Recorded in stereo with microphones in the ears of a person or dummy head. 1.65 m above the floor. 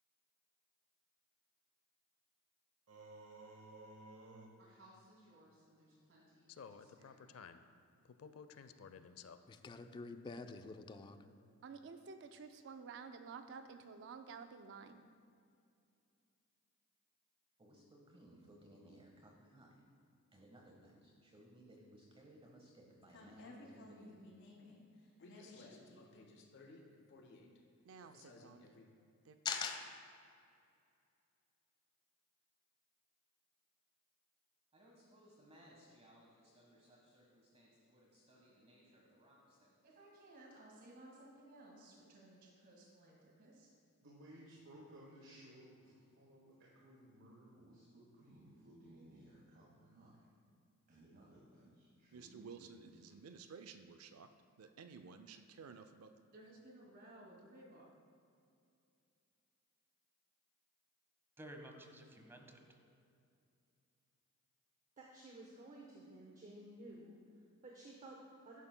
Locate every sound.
2.9 s singing: 65° right (ahead or behind), 1.0 m
4.6 s a woman speaking: 75° right (ahead or behind), 3.5 m
6.5 s a man speaking: 75° left (ahead or behind), 0.6 m
9.5 s a man speaking: 20° left (ahead or behind), 0.5 m
11.6 s a woman speaking: 60° right (ahead or behind), 0.6 m
17.6 s a man speaking: 20° right (ahead or behind), 1.4 m
23.0 s a woman speaking: 80° left, 2.5 m
25.2 s a man speaking: 65° left (ahead or behind), 1.2 m
27.9 s a woman speaking: 65° right (ahead or behind), 0.6 m
29.4 s a camera shutter: 15° left (ahead or behind), 0.9 m
34.7 s a man speaking: 20° right (ahead or behind), 1.4 m
39.8 s a woman speaking: 65° right (ahead or behind), 1.8 m
44.0 s a man speaking: 70° right (ahead or behind), 1.9 m
47.5 s a man speaking: 45° right (ahead or behind), 2.0 m
52.1 s a man speaking: 85° right, 0.5 m
56.3 s a woman speaking: 65° right (ahead or behind), 3 m
61.4 s a woman speaking: 20° right (ahead or behind), 1.3 m
65.0 s a woman speaking: 30° right (ahead or behind), 1.0 m